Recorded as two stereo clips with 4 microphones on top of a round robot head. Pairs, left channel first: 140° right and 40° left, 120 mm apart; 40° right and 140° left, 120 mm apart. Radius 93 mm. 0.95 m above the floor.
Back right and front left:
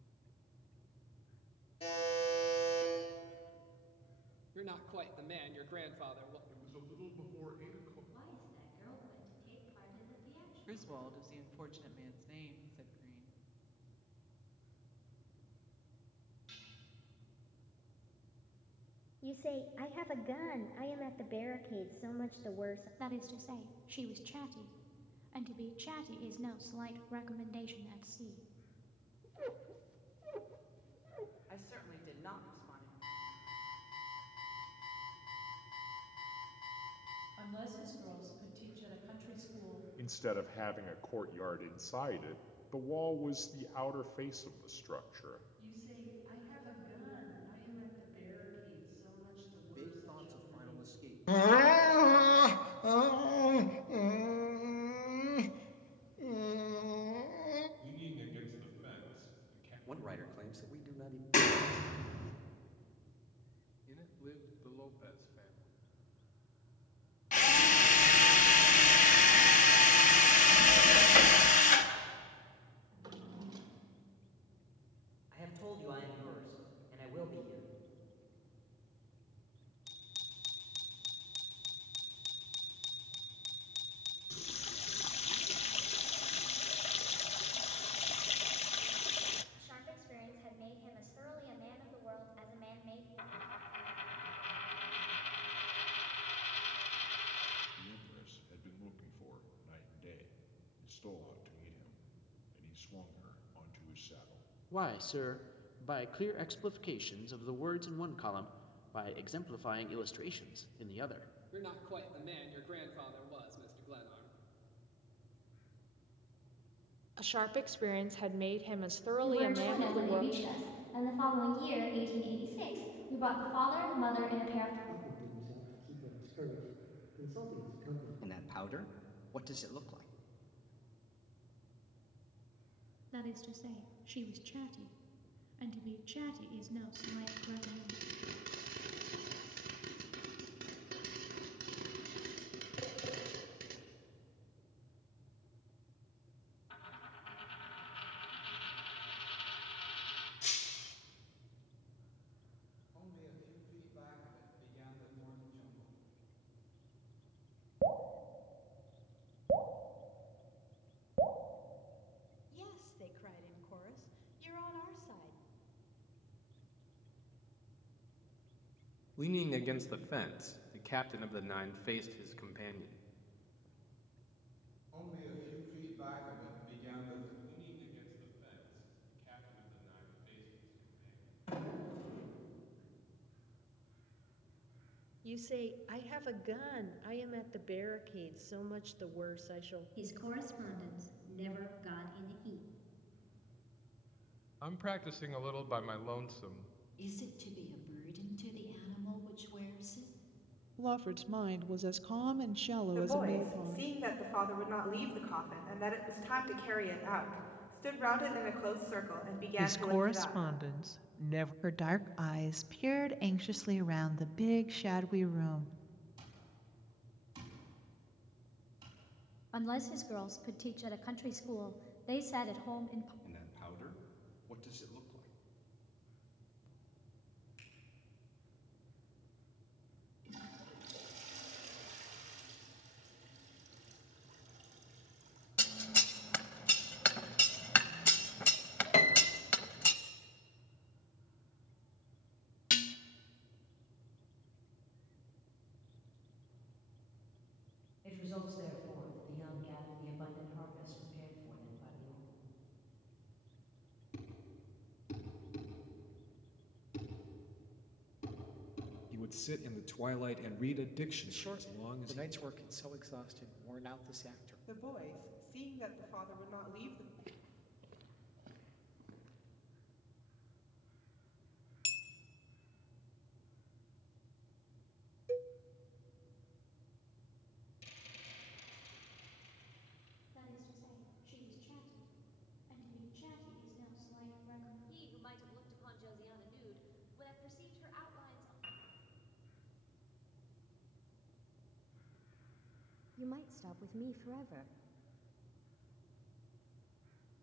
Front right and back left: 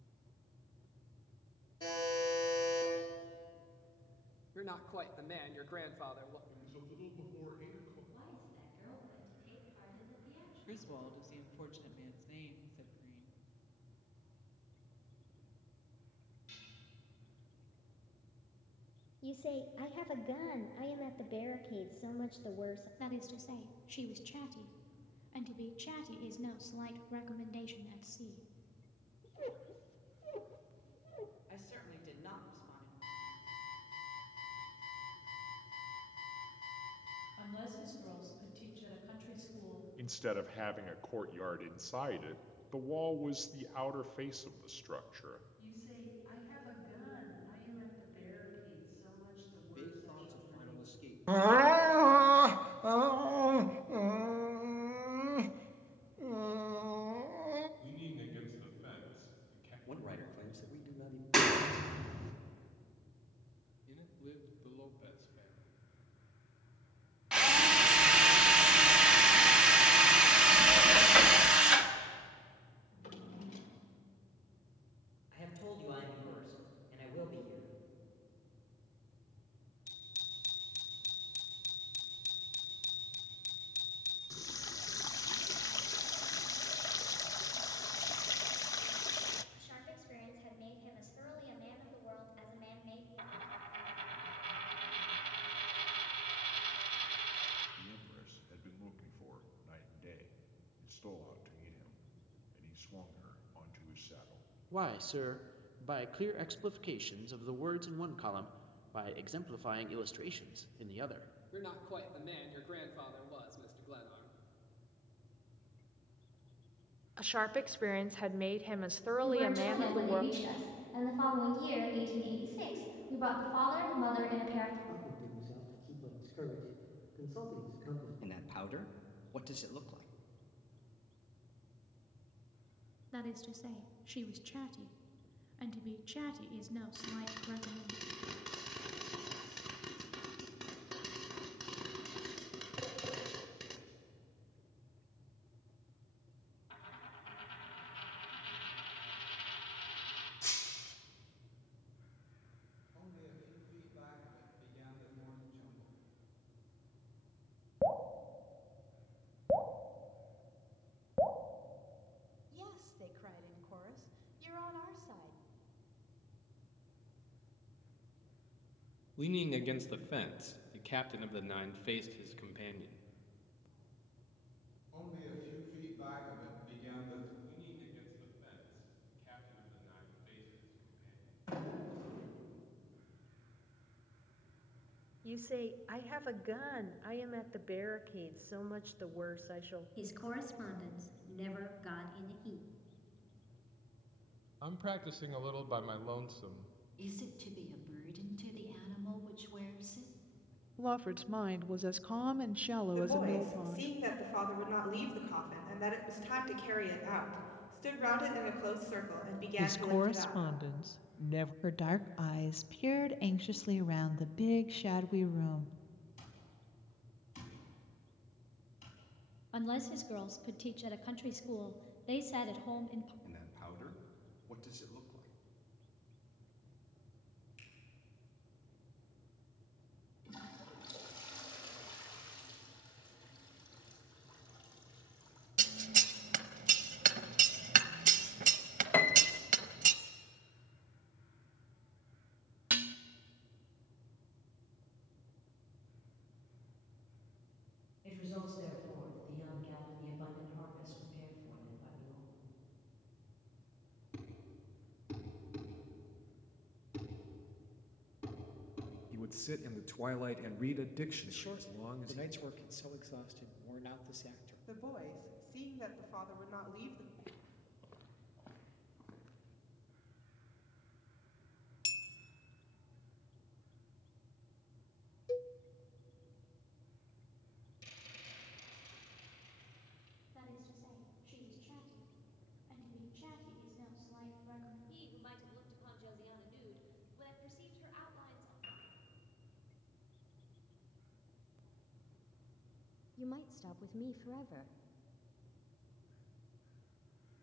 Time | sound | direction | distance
1.8 | a buzzer | 100° right | 9 m
4.5 | a man speaking | 25° left | 1.3 m
6.5 | a man speaking | 35° right | 3.5 m
8.1 | a woman speaking | 80° right | 10 m
10.7 | a woman speaking | 40° right | 2 m
16.5 | dishes clattering | 50° right | 9.5 m
19.2 | a woman speaking | 70° right | 1.0 m
23.0 | a woman speaking | 35° right | 1.8 m
29.2 | a squeak | 35° right | 0.7 m
31.5 | a woman speaking | 65° right | 3.5 m
33.0 | an alarm clock | 90° right | 4 m
37.4 | a woman speaking | 25° right | 7 m
40.0 | a man speaking | 140° right | 0.8 m
45.6 | a woman speaking | 5° right | 10 m
49.8 | a man speaking | 25° right | 2.5 m
51.3 | crying | 145° right | 0.5 m
57.8 | a man speaking | straight ahead | 6.5 m
59.9 | a man speaking | 45° right | 3 m
61.3 | a clap | 130° right | 2 m
63.9 | a man speaking | 70° right | 2 m
67.3 | a drill | 135° right | 1.3 m
72.9 | a drawer | 20° right | 2 m
75.3 | a man speaking | 35° right | 3.5 m
79.9 | a bicycle bell | 45° right | 4 m
84.3 | a running tap | 105° right | 0.6 m
89.5 | a woman speaking | 35° right | 4.5 m
93.2 | a dropped coin | 175° right | 1.1 m
97.8 | a man speaking | 110° right | 2 m
104.7 | a man speaking | straight behind | 0.7 m
111.5 | a man speaking | straight ahead | 2.5 m
117.2 | a woman speaking | 60° left | 0.8 m
119.2 | a woman speaking | 100° right | 7.5 m
124.9 | a man speaking | 15° left | 3 m
128.2 | a man speaking | 85° right | 1.5 m
133.1 | a woman speaking | 50° left | 1.7 m
136.9 | a pop | 50° left | 1.1 m
142.8 | tapping | 160° right | 4.5 m
146.7 | a dropped coin | 95° right | 1.5 m
150.4 | breaking glass | 110° right | 1.6 m
152.9 | a man speaking | 80° right | 4.5 m
157.8 | dripping | 50° left | 1.2 m
162.5 | a woman speaking | 160° right | 1.6 m
169.2 | a man speaking | 75° right | 1.1 m
174.9 | a man speaking | 30° right | 7 m
177.4 | a man speaking | 5° right | 7.5 m
181.5 | a sliding door | 100° right | 6 m
185.2 | a woman speaking | 65° left | 0.8 m
190.0 | a woman speaking | 40° left | 3 m
194.6 | a man speaking | 145° left | 0.9 m
197.0 | a woman speaking | 120° right | 3 m
200.8 | a woman speaking | 60° left | 0.6 m
202.9 | a woman speaking | 65° right | 3.5 m
209.6 | a woman speaking | 45° right | 0.5 m
211.6 | a woman speaking | 45° right | 0.5 m
216.2 | an alarm clock | 15° right | 5.5 m
219.5 | a woman speaking | 75° right | 1.4 m
223.2 | a man speaking | 105° right | 2 m
227.6 | a finger snap | 75° right | 7.5 m
230.2 | a toilet flushing | 15° left | 4 m
235.6 | scissors | 145° left | 0.7 m
238.9 | a piano | 115° right | 0.7 m
242.7 | dishes clattering | 145° right | 0.6 m
248.0 | a woman speaking | 65° right | 7 m
254.1 | a thud | 115° right | 5.5 m
259.1 | a man speaking | 115° right | 0.8 m
261.2 | a man speaking | 45° right | 1.7 m
264.7 | a woman speaking | 100° right | 2 m
267.2 | footsteps | 30° left | 1.1 m
271.9 | a clink | 95° right | 0.7 m
275.3 | a cowbell | 15° right | 0.7 m
277.8 | a rattle | 100° right | 7.5 m
280.3 | a woman speaking | 120° right | 4 m
284.9 | a woman speaking | 85° right | 3.5 m
288.6 | a piano | 40° right | 6 m
293.2 | a woman speaking | 5° right | 0.8 m